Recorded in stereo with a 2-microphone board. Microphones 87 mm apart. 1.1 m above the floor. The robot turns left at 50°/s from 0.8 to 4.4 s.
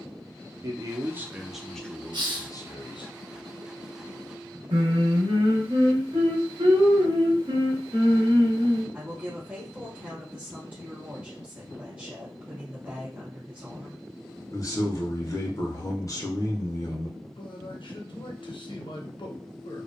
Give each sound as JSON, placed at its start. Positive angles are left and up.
{"t": 0.6, "sound": "a man speaking", "azimuth_deg": -140, "distance_m": 0.5}
{"t": 2.1, "sound": "a hiss", "side_deg": -60, "distance_m": 0.7}
{"t": 4.7, "sound": "singing", "side_deg": -70, "distance_m": 1.4}
{"t": 8.9, "sound": "a woman speaking", "side_deg": -15, "distance_m": 1.3}
{"t": 14.5, "sound": "a man speaking", "side_deg": 40, "distance_m": 0.6}
{"t": 17.2, "sound": "a man speaking", "side_deg": 70, "distance_m": 0.7}